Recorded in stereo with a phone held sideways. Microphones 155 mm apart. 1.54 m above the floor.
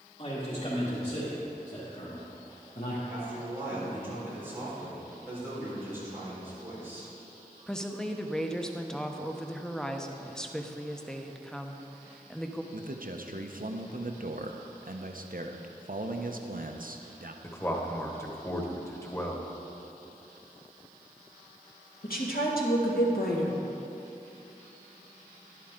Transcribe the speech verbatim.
I have just come into the city, said the Colonel. And I... After a while, he joined it softly, as though he were just trying his voice. Presently, the raiders went off over the horizon as swiftly as they had come, and the... With a gesture, he flung open the door, and I stared, following his glance down. The clock marked a quarter to twelve. But she tried to look a bit brighter.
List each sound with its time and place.
0.2 s a man speaking: 45° left (ahead or behind), 3.5 m; by 3.0 s 60° left (ahead or behind), 1.5 m
3.1 s a man speaking: 15° right (ahead or behind), 4.5 m
7.7 s a woman speaking: 5° left (ahead or behind), 0.8 m
12.7 s a man speaking: 65° right (ahead or behind), 0.8 m
17.4 s a man speaking: 15° left (ahead or behind), 1.4 m
22.0 s a woman speaking: 75° left (ahead or behind), 1.9 m